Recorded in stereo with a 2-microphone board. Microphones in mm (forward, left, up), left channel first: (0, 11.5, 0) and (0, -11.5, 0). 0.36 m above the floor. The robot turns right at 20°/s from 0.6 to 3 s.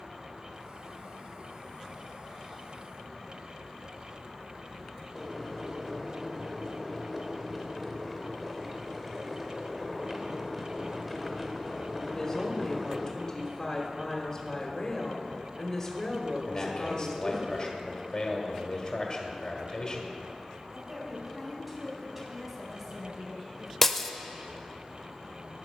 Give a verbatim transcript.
Miles by rail, and this railroad in that case, the light pressure will prevail over the attraction of gravitation.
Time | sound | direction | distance
5.2 | boiling | 5° right (ahead or behind) | 1.3 m
12.1 | a woman speaking | 30° left (ahead or behind) | 1.3 m
16.5 | a man speaking | 40° left (ahead or behind) | 1.5 m
20.7 | a woman speaking | 15° right (ahead or behind) | 3 m
23.8 | breaking glass | 10° left (ahead or behind) | 0.5 m